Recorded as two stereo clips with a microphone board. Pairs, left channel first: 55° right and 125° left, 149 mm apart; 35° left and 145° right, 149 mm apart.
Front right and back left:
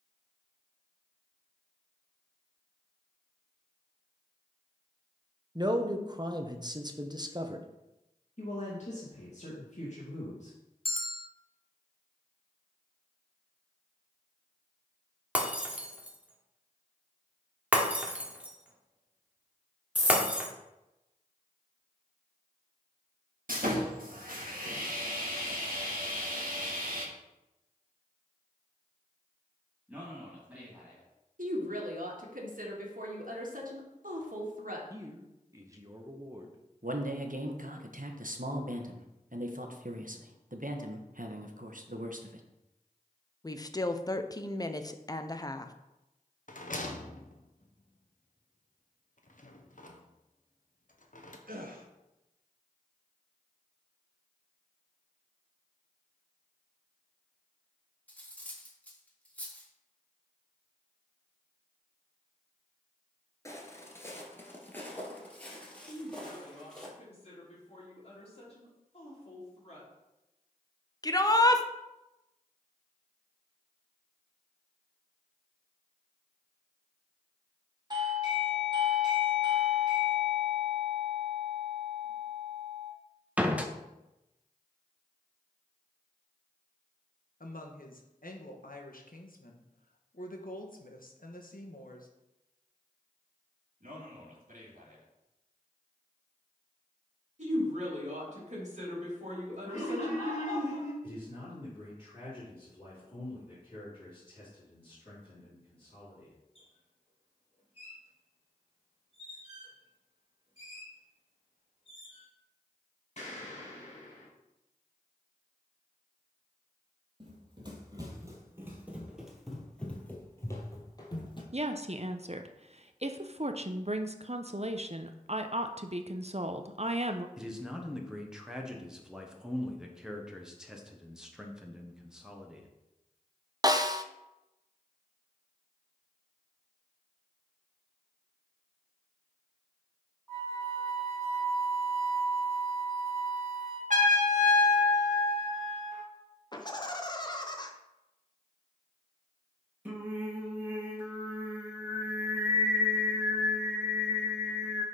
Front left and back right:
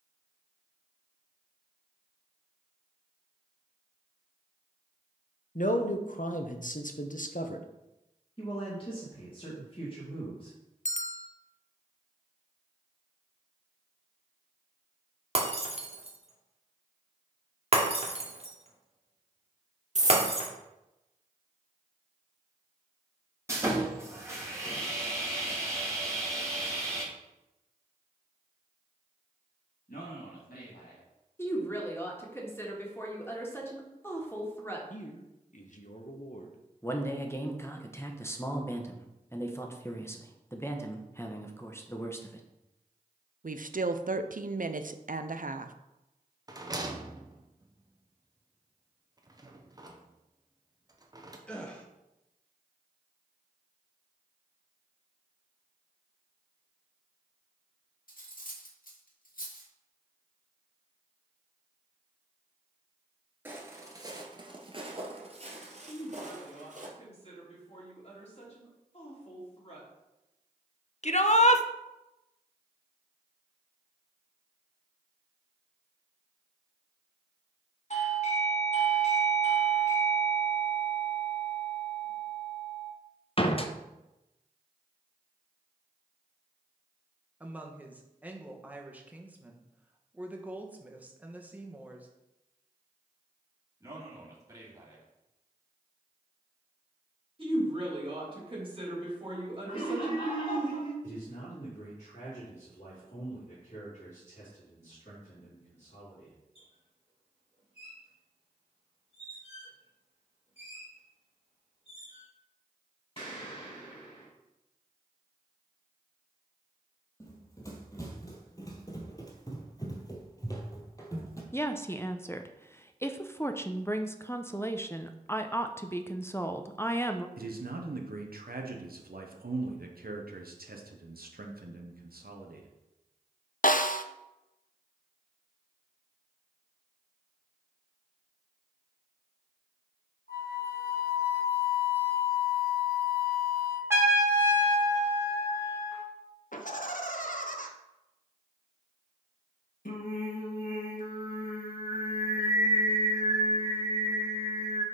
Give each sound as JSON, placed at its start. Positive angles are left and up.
{"t": 5.5, "sound": "a man speaking", "azimuth_deg": 65, "distance_m": 0.8}
{"t": 8.4, "sound": "a man speaking", "azimuth_deg": -20, "distance_m": 2.0}
{"t": 10.8, "sound": "a bell", "azimuth_deg": -5, "distance_m": 0.5}
{"t": 15.3, "sound": "breaking glass", "azimuth_deg": -160, "distance_m": 1.3}
{"t": 19.9, "sound": "a dropped coin", "azimuth_deg": -135, "distance_m": 2.5}
{"t": 23.5, "sound": "sawing", "azimuth_deg": 145, "distance_m": 1.9}
{"t": 29.9, "sound": "a man speaking", "azimuth_deg": 45, "distance_m": 2.5}
{"t": 31.4, "sound": "a woman speaking", "azimuth_deg": 110, "distance_m": 1.7}
{"t": 34.9, "sound": "a man speaking", "azimuth_deg": 55, "distance_m": 0.9}
{"t": 36.8, "sound": "a man speaking", "azimuth_deg": 105, "distance_m": 1.1}
{"t": 43.4, "sound": "a woman speaking", "azimuth_deg": -120, "distance_m": 0.6}
{"t": 46.5, "sound": "a rattle", "azimuth_deg": -80, "distance_m": 1.0}
{"t": 51.5, "sound": "a gasp", "azimuth_deg": 115, "distance_m": 1.1}
{"t": 58.1, "sound": "cutlery clinking", "azimuth_deg": 25, "distance_m": 1.7}
{"t": 63.5, "sound": "footsteps", "azimuth_deg": -90, "distance_m": 1.6}
{"t": 65.9, "sound": "a woman speaking", "azimuth_deg": -10, "distance_m": 3.5}
{"t": 71.0, "sound": "a shout", "azimuth_deg": 5, "distance_m": 0.7}
{"t": 77.9, "sound": "a doorbell", "azimuth_deg": 65, "distance_m": 1.7}
{"t": 83.4, "sound": "a door slam", "azimuth_deg": 50, "distance_m": 0.7}
{"t": 87.4, "sound": "a woman speaking", "azimuth_deg": -65, "distance_m": 1.2}
{"t": 93.8, "sound": "a man speaking", "azimuth_deg": 145, "distance_m": 3.0}
{"t": 97.4, "sound": "a woman speaking", "azimuth_deg": 160, "distance_m": 3.0}
{"t": 99.7, "sound": "laughter", "azimuth_deg": -20, "distance_m": 4.5}
{"t": 101.0, "sound": "a man speaking", "azimuth_deg": -5, "distance_m": 4.5}
{"t": 106.5, "sound": "a squeak", "azimuth_deg": -10, "distance_m": 4.5}
{"t": 113.2, "sound": "an explosion", "azimuth_deg": -20, "distance_m": 4.0}
{"t": 117.2, "sound": "running footsteps", "azimuth_deg": 95, "distance_m": 2.0}
{"t": 121.5, "sound": "a woman speaking", "azimuth_deg": 105, "distance_m": 0.5}
{"t": 127.4, "sound": "a man speaking", "azimuth_deg": -150, "distance_m": 1.2}
{"t": 133.6, "sound": "a snare drum", "azimuth_deg": 60, "distance_m": 0.5}
{"t": 140.3, "sound": "a flute", "azimuth_deg": 25, "distance_m": 3.0}
{"t": 143.9, "sound": "a trumpet", "azimuth_deg": 145, "distance_m": 1.2}
{"t": 146.5, "sound": "laughter", "azimuth_deg": 5, "distance_m": 0.8}
{"t": 149.8, "sound": "singing", "azimuth_deg": 45, "distance_m": 1.5}